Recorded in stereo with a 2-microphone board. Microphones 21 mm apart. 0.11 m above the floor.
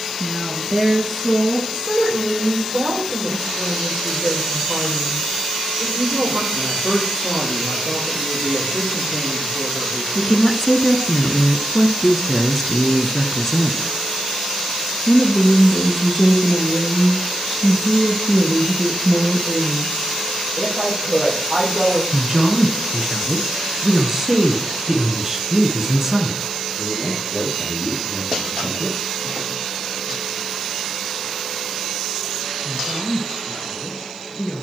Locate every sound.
0.2 s a woman speaking: centre (ahead or behind), 1.4 m
1.7 s a woman speaking: 45° right (ahead or behind), 5.5 m
6.5 s a man speaking: 5° right (ahead or behind), 3.5 m
10.2 s a woman speaking: 15° left (ahead or behind), 1.1 m
15.1 s a woman speaking: centre (ahead or behind), 1.6 m
20.6 s a woman speaking: 25° right (ahead or behind), 4.5 m
22.1 s a man speaking: 20° right (ahead or behind), 1.4 m
26.8 s a man speaking: 45° left (ahead or behind), 2.5 m
32.6 s a man speaking: 30° left (ahead or behind), 2.5 m